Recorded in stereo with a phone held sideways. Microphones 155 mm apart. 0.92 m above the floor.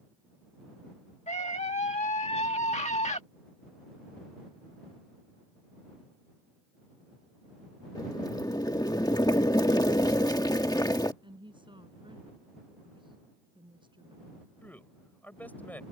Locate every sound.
1.3 s a scream: 45° left (ahead or behind)
8.0 s boiling: 25° left (ahead or behind)
11.2 s a woman speaking: 30° right (ahead or behind)
14.6 s a man speaking: 10° left (ahead or behind)